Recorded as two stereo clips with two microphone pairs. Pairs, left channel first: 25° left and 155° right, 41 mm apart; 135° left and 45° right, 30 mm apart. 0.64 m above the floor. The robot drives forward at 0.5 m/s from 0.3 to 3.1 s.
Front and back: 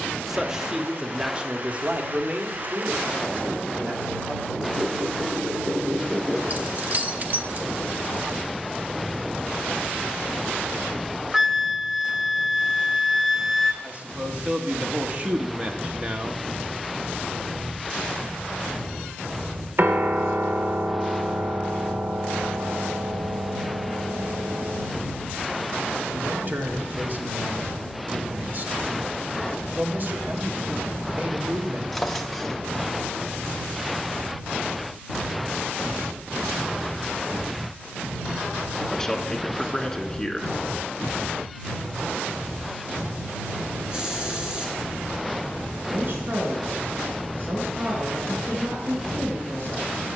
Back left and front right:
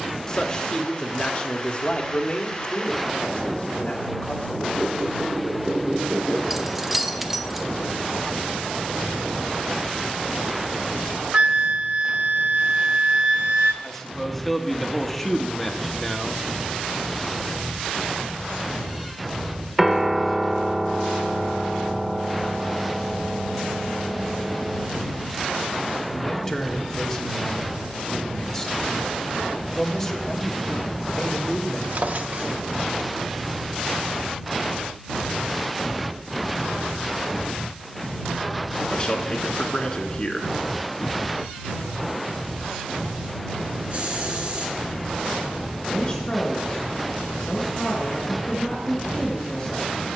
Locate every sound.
0.3 s a man speaking: 130° left, 0.9 m; by 4.7 s 170° left, 1.9 m
4.8 s a squeak: 110° right, 4 m
6.5 s keys jangling: 125° right, 0.8 m
11.3 s a flute: 70° right, 0.5 m
13.8 s a man speaking: 155° right, 1.0 m
19.8 s a piano: 130° right, 0.7 m
26.1 s a man speaking: 150° right, 1.6 m
31.9 s a drawer: 60° right, 0.5 m
38.9 s a man speaking: 100° left, 1.6 m
43.9 s a hiss: 85° right, 2.5 m
45.9 s a woman speaking: 170° right, 3 m